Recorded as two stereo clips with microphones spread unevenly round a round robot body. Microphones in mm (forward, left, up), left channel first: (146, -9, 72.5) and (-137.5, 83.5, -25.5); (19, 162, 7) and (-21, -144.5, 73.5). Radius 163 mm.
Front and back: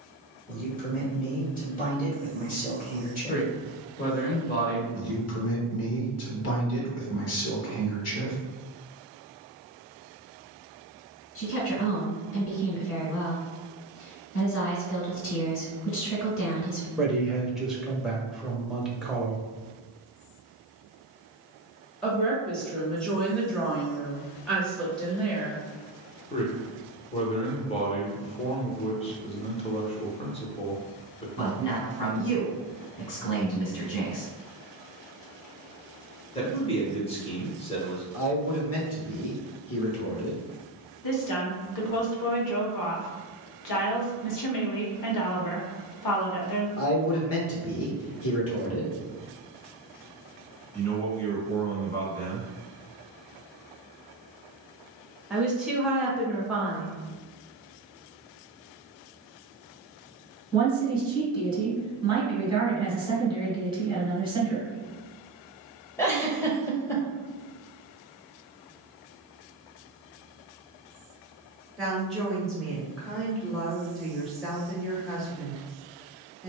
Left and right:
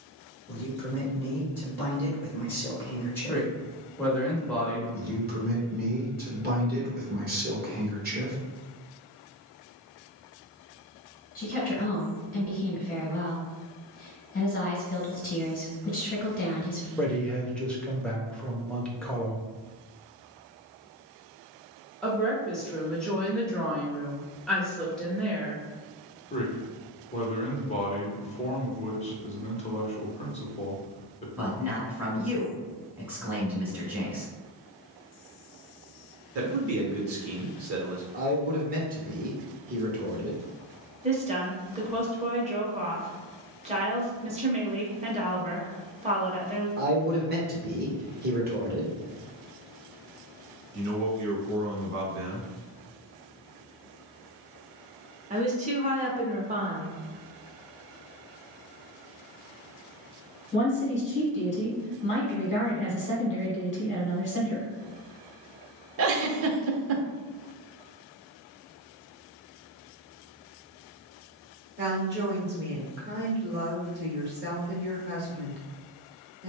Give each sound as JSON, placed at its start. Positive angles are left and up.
{"t": 0.5, "sound": "a man speaking", "azimuth_deg": 55, "distance_m": 1.4}
{"t": 3.3, "sound": "a man speaking", "azimuth_deg": 40, "distance_m": 1.2}
{"t": 4.9, "sound": "a man speaking", "azimuth_deg": -40, "distance_m": 1.0}
{"t": 11.3, "sound": "a woman speaking", "azimuth_deg": 35, "distance_m": 1.7}
{"t": 17.0, "sound": "a man speaking", "azimuth_deg": 130, "distance_m": 0.8}
{"t": 22.0, "sound": "a woman speaking", "azimuth_deg": 125, "distance_m": 0.9}
{"t": 26.3, "sound": "a man speaking", "azimuth_deg": 70, "distance_m": 1.0}
{"t": 31.4, "sound": "a man speaking", "azimuth_deg": -5, "distance_m": 1.6}
{"t": 36.4, "sound": "a man speaking", "azimuth_deg": -105, "distance_m": 1.0}
{"t": 38.1, "sound": "a man speaking", "azimuth_deg": -40, "distance_m": 1.0}
{"t": 41.0, "sound": "a woman speaking", "azimuth_deg": -25, "distance_m": 1.1}
{"t": 46.8, "sound": "a man speaking", "azimuth_deg": -45, "distance_m": 1.1}
{"t": 50.7, "sound": "a man speaking", "azimuth_deg": -115, "distance_m": 1.3}
{"t": 55.3, "sound": "a woman speaking", "azimuth_deg": -165, "distance_m": 1.0}
{"t": 60.5, "sound": "a woman speaking", "azimuth_deg": 120, "distance_m": 1.4}
{"t": 66.0, "sound": "a giggle", "azimuth_deg": -125, "distance_m": 0.6}
{"t": 71.8, "sound": "a woman speaking", "azimuth_deg": -140, "distance_m": 1.3}